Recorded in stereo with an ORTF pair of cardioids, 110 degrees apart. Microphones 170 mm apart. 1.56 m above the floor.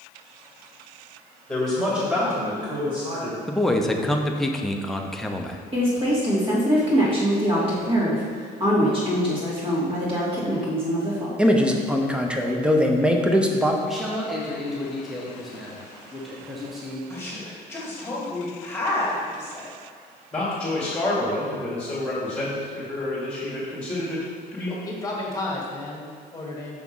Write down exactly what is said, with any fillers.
There was much about him that coincided. The boys had come to Peking on camelback. It is placed in sensitive connection with the optic nerve, on which images are thrown by the delicate mechanism of the fall. Images, on the contrary, though they may produce... We shall not enter into a detail of this matter, which at present seems... I should have just hoped we had, he said. Mountjoy Scarborough had been so represented in her initiative, considered it to be... Keep dropping ties, man, ordered in.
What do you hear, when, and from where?
1.5 s a man speaking: 10° left, 2.5 m; by 3.4 s 45° right, 4 m
3.5 s a man speaking: straight ahead, 0.6 m
5.7 s a woman speaking: 35° right, 2.5 m
11.4 s a man speaking: 5° right, 0.7 m
13.8 s a man speaking: straight ahead, 1.0 m
17.1 s a woman speaking: 15° left, 2.5 m
20.3 s a man speaking: 10° left, 2 m
24.8 s a man speaking: 20° left, 1.7 m